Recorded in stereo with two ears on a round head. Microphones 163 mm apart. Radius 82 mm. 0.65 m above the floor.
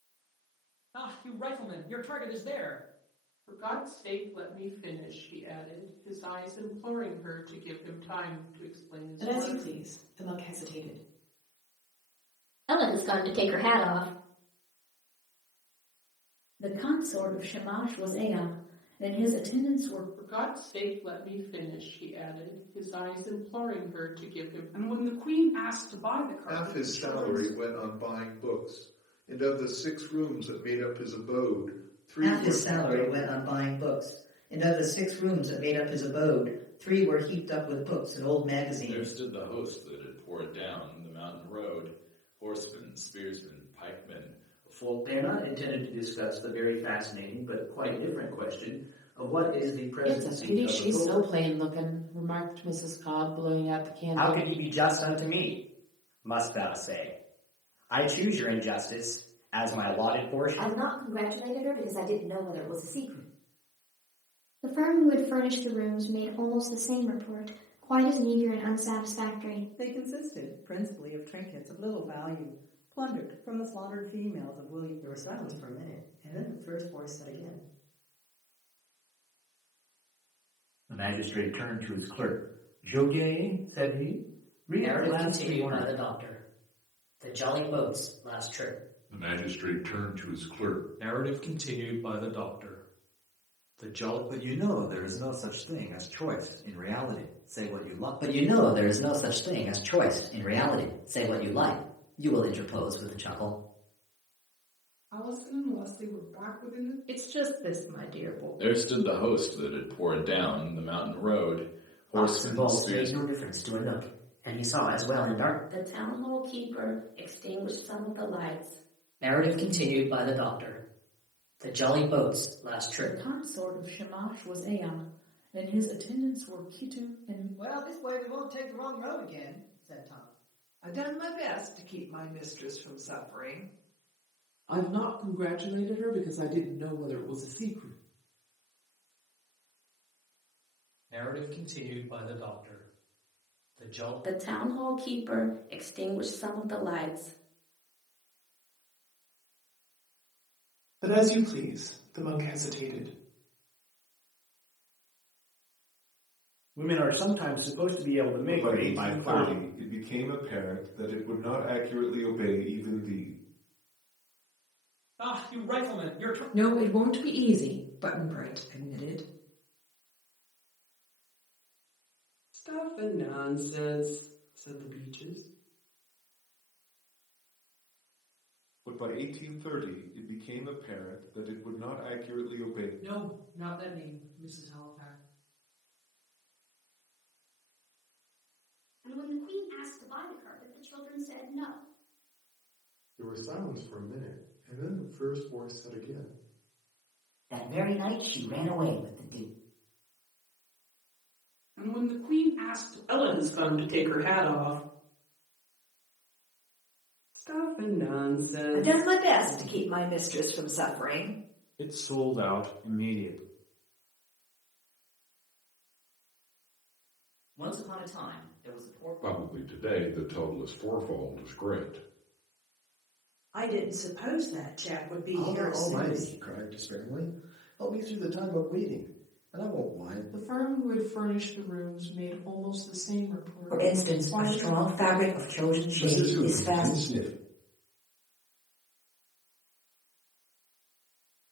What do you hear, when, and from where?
0.9 s a man speaking: 25° left (ahead or behind), 0.6 m
3.5 s a woman speaking: 20° left (ahead or behind), 1.4 m
9.2 s a woman speaking: 35° left (ahead or behind), 1.4 m
12.7 s a woman speaking: 25° right (ahead or behind), 0.9 m
16.6 s a woman speaking: 50° left (ahead or behind), 0.8 m
20.2 s a woman speaking: 25° left (ahead or behind), 1.0 m
24.7 s a woman speaking: 15° left (ahead or behind), 1.2 m
26.5 s a man speaking: 55° left (ahead or behind), 1.0 m
32.2 s a man speaking: 45° left (ahead or behind), 1.4 m
38.9 s a man speaking: 35° left (ahead or behind), 0.8 m
45.0 s a man speaking: 20° left (ahead or behind), 1.5 m
50.0 s a woman speaking: 40° right (ahead or behind), 0.9 m
54.2 s a man speaking: 15° left (ahead or behind), 0.6 m
60.6 s a woman speaking: 15° right (ahead or behind), 0.7 m
64.6 s a woman speaking: 25° right (ahead or behind), 0.9 m
69.8 s a woman speaking: 15° left (ahead or behind), 0.5 m
75.0 s a man speaking: 15° left (ahead or behind), 0.9 m
80.9 s a man speaking: 10° right (ahead or behind), 1.1 m
84.8 s a man speaking: 40° left (ahead or behind), 1.6 m
89.1 s a man speaking: 40° right (ahead or behind), 1.5 m
91.0 s a man speaking: 5° right (ahead or behind), 0.5 m
94.3 s a man speaking: 15° right (ahead or behind), 0.6 m
98.2 s a man speaking: 45° left (ahead or behind), 0.7 m
105.1 s a woman speaking: 45° right (ahead or behind), 1.5 m
107.1 s a woman speaking: 35° right (ahead or behind), 0.6 m
108.6 s a man speaking: 25° left (ahead or behind), 0.6 m
112.1 s a man speaking: 15° left (ahead or behind), 0.8 m
115.7 s a woman speaking: 25° left (ahead or behind), 1.6 m
119.2 s a man speaking: 50° right (ahead or behind), 1.1 m
123.0 s a woman speaking: 25° right (ahead or behind), 0.6 m
127.6 s a man speaking: 30° left (ahead or behind), 0.7 m
130.8 s a woman speaking: 40° right (ahead or behind), 1.3 m
134.7 s a woman speaking: 45° right (ahead or behind), 1.4 m
141.1 s a man speaking: 25° right (ahead or behind), 1.6 m
144.2 s a woman speaking: centre (ahead or behind), 0.7 m
151.0 s a woman speaking: 20° right (ahead or behind), 0.9 m
156.8 s a man speaking: 10° right (ahead or behind), 0.6 m
158.5 s a man speaking: 40° right (ahead or behind), 1.4 m
165.2 s a man speaking: 35° right (ahead or behind), 1.1 m
166.5 s a woman speaking: 25° left (ahead or behind), 0.6 m
172.5 s a woman speaking: 30° left (ahead or behind), 0.8 m
178.9 s a man speaking: 25° left (ahead or behind), 0.5 m
183.0 s a woman speaking: 30° right (ahead or behind), 1.5 m
189.0 s a woman speaking: 35° left (ahead or behind), 1.6 m
193.2 s a man speaking: 25° right (ahead or behind), 1.1 m
197.5 s a man speaking: 5° right (ahead or behind), 1.3 m
201.8 s a woman speaking: 50° right (ahead or behind), 0.9 m
203.1 s a woman speaking: 40° right (ahead or behind), 1.2 m
207.3 s a woman speaking: 10° right (ahead or behind), 0.6 m
208.7 s a woman speaking: 30° left (ahead or behind), 1.1 m
211.8 s a man speaking: 20° left (ahead or behind), 0.5 m
217.6 s a man speaking: 50° left (ahead or behind), 1.4 m
219.2 s a man speaking: 35° left (ahead or behind), 1.0 m
223.5 s a woman speaking: 20° right (ahead or behind), 1.0 m
225.3 s a man speaking: 35° right (ahead or behind), 1.4 m
230.3 s a woman speaking: 10° left (ahead or behind), 1.2 m
233.7 s a woman speaking: 15° left (ahead or behind), 1.0 m
236.0 s a man speaking: 30° right (ahead or behind), 1.7 m